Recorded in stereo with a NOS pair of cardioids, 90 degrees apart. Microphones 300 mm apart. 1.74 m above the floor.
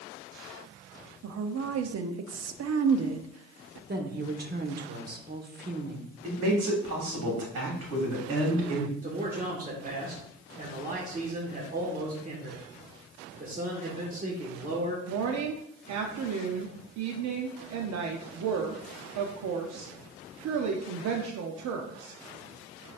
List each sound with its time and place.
1.2 s a woman speaking: 60° right, 0.8 m
3.9 s a woman speaking: 35° right, 1.5 m
6.2 s a man speaking: 60° right, 2.5 m
9.0 s a man speaking: 30° right, 1.7 m
15.1 s a woman speaking: 65° right, 0.8 m